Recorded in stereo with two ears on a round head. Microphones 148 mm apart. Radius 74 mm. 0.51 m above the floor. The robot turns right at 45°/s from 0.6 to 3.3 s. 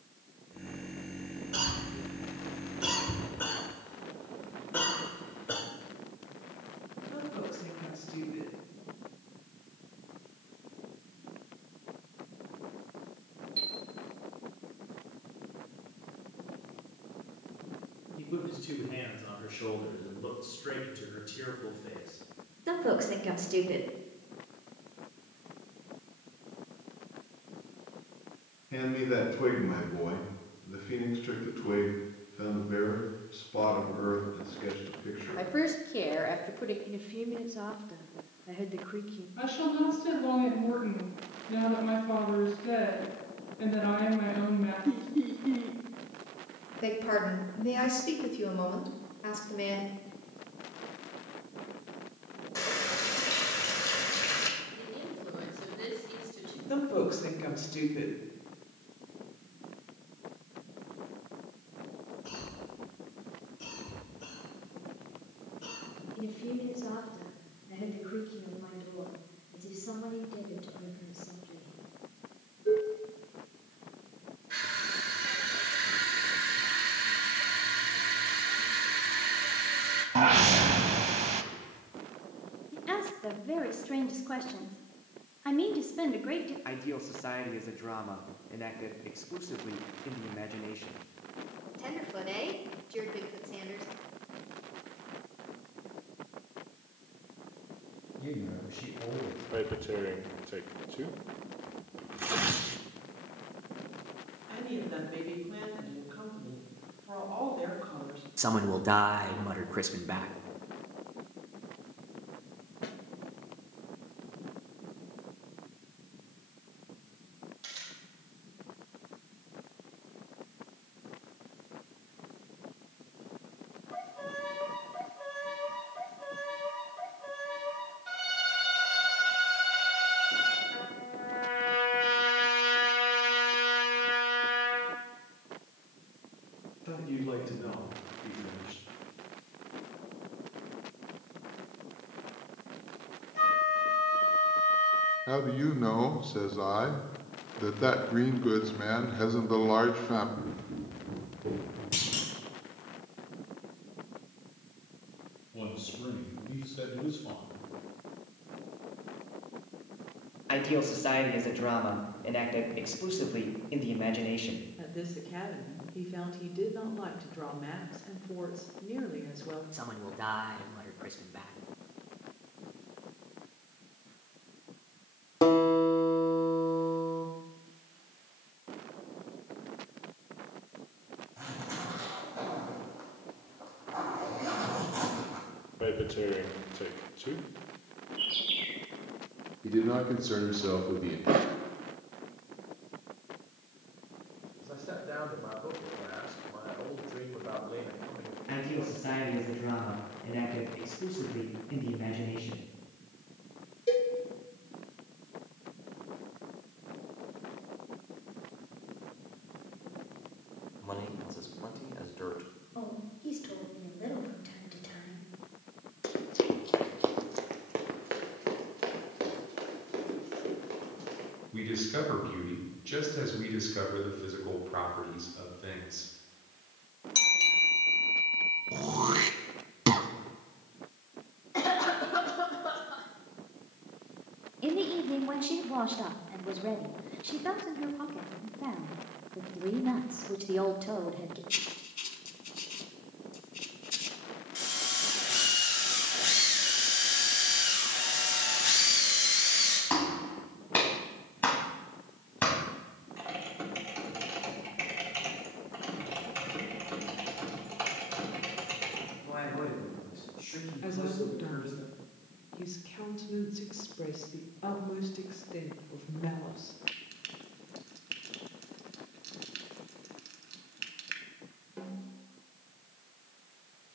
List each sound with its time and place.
1.5 s a cough: 50° right (ahead or behind), 2.0 m; by 5.6 s 10° left (ahead or behind), 2.0 m
7.1 s a woman speaking: 80° left, 5.5 m
13.6 s a chime: 50° right (ahead or behind), 1.9 m
18.2 s a man speaking: 65° left (ahead or behind), 5.5 m
22.7 s a woman speaking: 55° right (ahead or behind), 1.7 m
28.7 s a man speaking: 65° left (ahead or behind), 4 m
35.4 s a woman speaking: 15° left (ahead or behind), 0.9 m
36.9 s a woman speaking: 10° right (ahead or behind), 0.8 m
39.4 s a woman speaking: 80° left, 6 m
44.9 s laughter: 10° right (ahead or behind), 0.7 m
46.8 s a woman speaking: 50° left (ahead or behind), 1.6 m
52.5 s a running tap: 20° left (ahead or behind), 1.4 m
54.7 s a woman speaking: 70° right (ahead or behind), 3 m
56.7 s a woman speaking: 50° left (ahead or behind), 2.5 m
62.2 s a cough: 45° left (ahead or behind), 1.8 m
66.2 s a woman speaking: 75° left (ahead or behind), 4.5 m
72.7 s dishes clattering: 80° left, 4 m
74.5 s crushing: 60° right (ahead or behind), 1.1 m
80.2 s a whoosh: 40° right (ahead or behind), 0.6 m
82.7 s a woman speaking: 5° left (ahead or behind), 1.1 m
86.7 s a man speaking: 20° left (ahead or behind), 0.9 m
91.8 s a woman speaking: 5° right (ahead or behind), 1.1 m
98.2 s a man speaking: 20° left (ahead or behind), 2.5 m
99.5 s tearing paper: 15° right (ahead or behind), 0.6 m
104.5 s a woman speaking: 35° right (ahead or behind), 4 m
108.4 s a man speaking: 15° right (ahead or behind), 0.7 m
112.8 s a snare drum: 70° left (ahead or behind), 0.6 m
117.6 s a camera shutter: 80° right, 3 m
123.9 s a violin: 5° left (ahead or behind), 1.5 m
128.1 s a violin: centre (ahead or behind), 3 m
130.7 s a trumpet: 70° left (ahead or behind), 4 m
136.8 s a man speaking: 70° left (ahead or behind), 5.5 m
143.3 s a flute: 45° left (ahead or behind), 1.2 m
145.3 s a man speaking: 5° left (ahead or behind), 0.8 m
150.4 s footsteps: 75° right (ahead or behind), 2.5 m; by 151.8 s 65° right (ahead or behind), 4 m
151.9 s a clunk: 50° left (ahead or behind), 1.5 m
155.5 s a man speaking: 35° left (ahead or behind), 3.5 m
160.5 s a man speaking: 40° left (ahead or behind), 1.6 m
164.8 s a woman speaking: 5° left (ahead or behind), 1.1 m
169.7 s a man speaking: 10° right (ahead or behind), 1.0 m
175.4 s a guitar: 25° left (ahead or behind), 1.6 m
181.4 s a zipper: 20° right (ahead or behind), 2.5 m
185.8 s tearing paper: 40° left (ahead or behind), 1.0 m
188.2 s a bird: 85° right, 5.5 m
189.6 s a man speaking: 25° right (ahead or behind), 1.2 m
191.3 s a thud: 50° right (ahead or behind), 0.7 m
194.6 s a man speaking: 20° right (ahead or behind), 2.5 m
198.5 s a man speaking: 60° left (ahead or behind), 3 m
203.9 s a cowbell: 35° left (ahead or behind), 1.5 m
210.8 s a man speaking: 15° left (ahead or behind), 1.5 m
212.8 s a woman speaking: 55° left (ahead or behind), 2.5 m
216.0 s running footsteps: 70° left (ahead or behind), 1.2 m; by 221.3 s 70° right (ahead or behind), 6 m
221.5 s a man speaking: 50° right (ahead or behind), 3 m
227.2 s a bell: 25° left (ahead or behind), 1.2 m
228.7 s throat clearing: 30° right (ahead or behind), 0.5 m
231.5 s a cough: 20° left (ahead or behind), 1.3 m
234.6 s a woman speaking: 10° right (ahead or behind), 0.9 m
241.5 s writing: 50° left (ahead or behind), 0.7 m
244.6 s a drill: 70° left (ahead or behind), 3 m
249.9 s a clap: 10° left (ahead or behind), 2.5 m
253.2 s typing on a keyboard: 15° right (ahead or behind), 1.5 m
259.2 s a man speaking: 75° left (ahead or behind), 3 m
260.8 s a woman speaking: 45° left (ahead or behind), 1.5 m
266.9 s frying: 70° right (ahead or behind), 0.9 m
271.8 s a snare drum: 10° right (ahead or behind), 1.7 m